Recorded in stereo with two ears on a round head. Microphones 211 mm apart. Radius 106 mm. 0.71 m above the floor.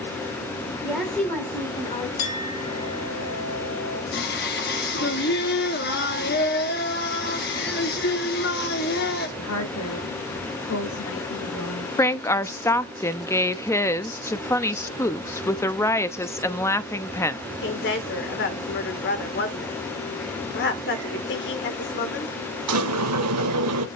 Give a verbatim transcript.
Yeah, see my sleeping cards. So here I am, it's in my head. Frank R. Stockton gave his to funny spoofs with a riotous and laughing pen. King Caesar about his murdered brother, wasn't it? Perhaps that's predicting at the slaughter?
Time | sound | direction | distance
0.8 | a woman speaking | 5° right (ahead or behind) | 2.5 m
2.2 | a clink | 90° left | 3.5 m
4.1 | singing | 45° left (ahead or behind) | 1.1 m
9.4 | a woman speaking | 65° left (ahead or behind) | 2.5 m
12.0 | a woman speaking | 10° left (ahead or behind) | 0.5 m
17.6 | a woman speaking | 50° left (ahead or behind) | 2 m
22.7 | a sliding door | 75° right (ahead or behind) | 0.9 m